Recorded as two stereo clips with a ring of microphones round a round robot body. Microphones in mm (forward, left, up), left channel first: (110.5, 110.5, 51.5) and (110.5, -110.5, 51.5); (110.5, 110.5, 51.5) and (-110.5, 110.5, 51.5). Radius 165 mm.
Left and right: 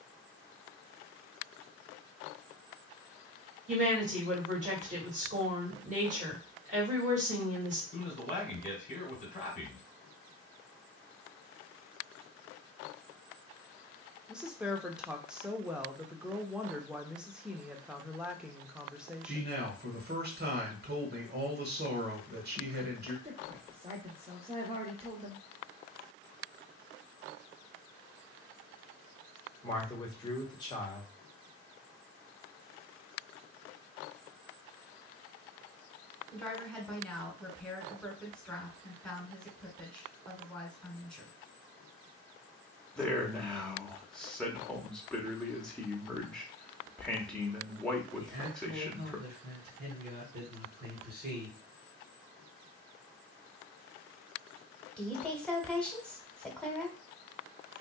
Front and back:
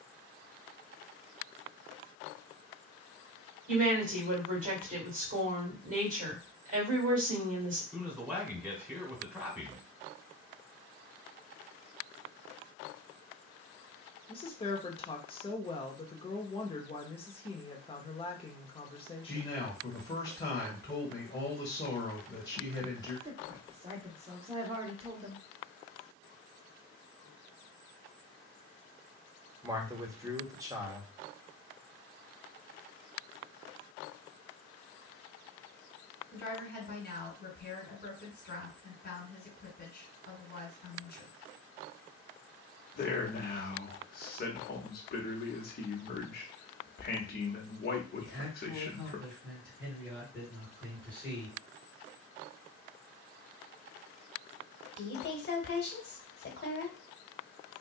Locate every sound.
3.7 s a woman speaking: 140° right, 1.6 m
7.9 s a man speaking: 105° left, 1.7 m
14.3 s a woman speaking: 10° right, 0.8 m
19.3 s a man speaking: 70° right, 1.4 m
23.2 s a woman speaking: 135° right, 0.9 m
29.6 s a man speaking: 125° left, 1.2 m
36.3 s a woman speaking: 5° left, 1.8 m
43.0 s a man speaking: 5° left, 1.0 m
48.2 s a man speaking: 85° right, 1.9 m
55.0 s a woman speaking: 5° left, 1.6 m